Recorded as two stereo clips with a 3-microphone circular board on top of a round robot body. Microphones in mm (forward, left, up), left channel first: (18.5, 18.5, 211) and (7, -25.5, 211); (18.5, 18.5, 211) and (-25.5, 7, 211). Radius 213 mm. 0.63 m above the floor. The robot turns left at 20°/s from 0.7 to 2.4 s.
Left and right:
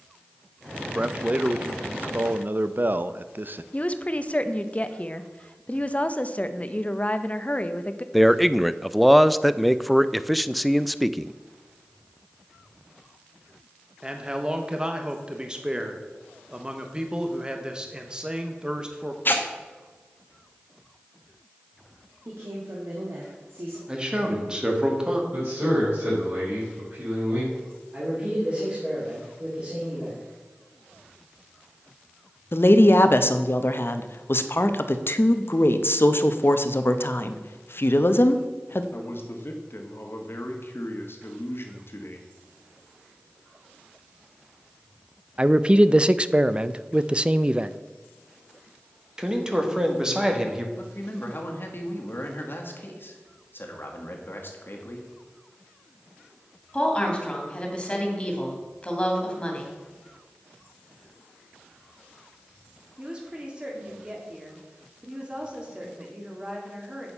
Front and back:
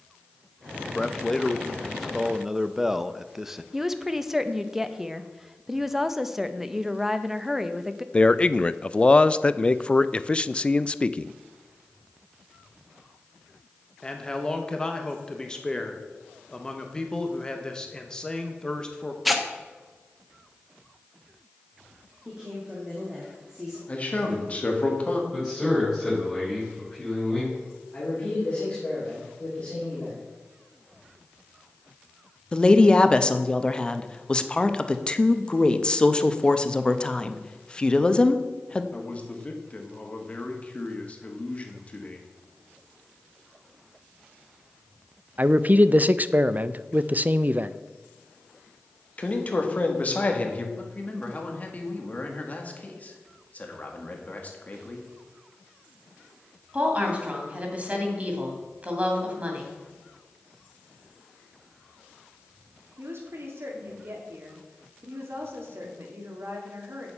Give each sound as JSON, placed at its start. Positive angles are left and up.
{"t": 0.9, "sound": "a man speaking", "azimuth_deg": -55, "distance_m": 0.7}
{"t": 3.7, "sound": "a woman speaking", "azimuth_deg": 115, "distance_m": 0.8}
{"t": 8.1, "sound": "a man speaking", "azimuth_deg": -15, "distance_m": 0.5}
{"t": 14.0, "sound": "a man speaking", "azimuth_deg": -45, "distance_m": 1.2}
{"t": 19.2, "sound": "tearing paper", "azimuth_deg": 105, "distance_m": 1.2}
{"t": 22.2, "sound": "a woman speaking", "azimuth_deg": -90, "distance_m": 2.0}
{"t": 23.9, "sound": "a man speaking", "azimuth_deg": -40, "distance_m": 2.0}
{"t": 25.3, "sound": "a man speaking", "azimuth_deg": -80, "distance_m": 5.0}
{"t": 27.9, "sound": "a man speaking", "azimuth_deg": -50, "distance_m": 3.0}
{"t": 32.5, "sound": "a woman speaking", "azimuth_deg": 80, "distance_m": 0.8}
{"t": 38.9, "sound": "a man speaking", "azimuth_deg": 70, "distance_m": 1.5}
{"t": 45.4, "sound": "a man speaking", "azimuth_deg": -155, "distance_m": 0.6}
{"t": 49.2, "sound": "a man speaking", "azimuth_deg": -35, "distance_m": 1.7}
{"t": 50.8, "sound": "a man speaking", "azimuth_deg": 60, "distance_m": 2.0}
{"t": 56.7, "sound": "a woman speaking", "azimuth_deg": 140, "distance_m": 2.5}
{"t": 63.0, "sound": "a woman speaking", "azimuth_deg": -170, "distance_m": 2.5}